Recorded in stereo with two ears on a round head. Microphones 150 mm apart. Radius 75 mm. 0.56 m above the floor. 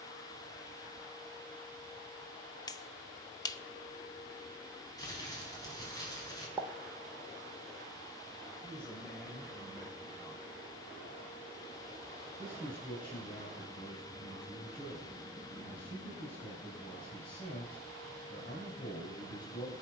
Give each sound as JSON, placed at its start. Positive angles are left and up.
{"t": 2.7, "sound": "a finger snap", "side_deg": 20, "distance_m": 0.8}
{"t": 5.0, "sound": "crumpling", "side_deg": 20, "distance_m": 4.0}
{"t": 6.6, "sound": "a pop", "side_deg": -10, "distance_m": 1.8}
{"t": 8.6, "sound": "a man speaking", "side_deg": 5, "distance_m": 3.0}
{"t": 12.4, "sound": "a man speaking", "side_deg": 30, "distance_m": 4.0}